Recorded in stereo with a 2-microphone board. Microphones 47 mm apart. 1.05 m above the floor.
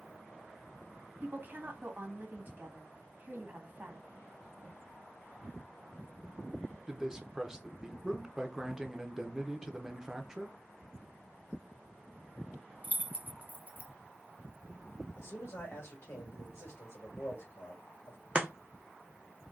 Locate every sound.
1.2 s a woman speaking: 50° right (ahead or behind), 1.5 m
6.9 s a man speaking: 15° right (ahead or behind), 0.8 m
12.8 s keys jangling: 35° right (ahead or behind), 0.7 m
15.2 s a man speaking: 65° left (ahead or behind), 2 m
18.4 s chopping: 25° right (ahead or behind), 0.8 m